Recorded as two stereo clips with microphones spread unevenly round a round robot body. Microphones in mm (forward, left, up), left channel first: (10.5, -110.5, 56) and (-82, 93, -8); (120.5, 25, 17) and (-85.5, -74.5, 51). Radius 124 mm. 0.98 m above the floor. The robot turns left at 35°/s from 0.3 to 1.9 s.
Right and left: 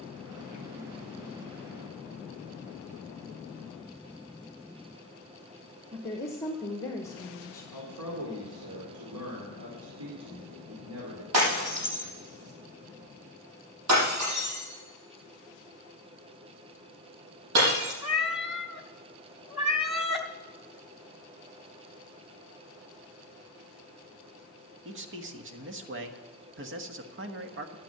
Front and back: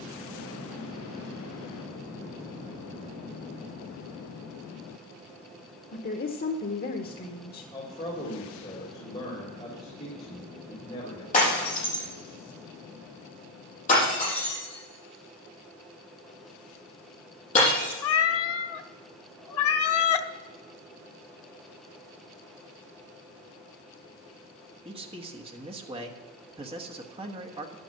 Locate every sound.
5.9 s a woman speaking: 25° left, 1.0 m
7.7 s a man speaking: 95° left, 2.5 m
11.3 s breaking glass: 90° left, 6 m
18.0 s a cat meowing: 10° left, 0.8 m
24.9 s a man speaking: 135° left, 1.4 m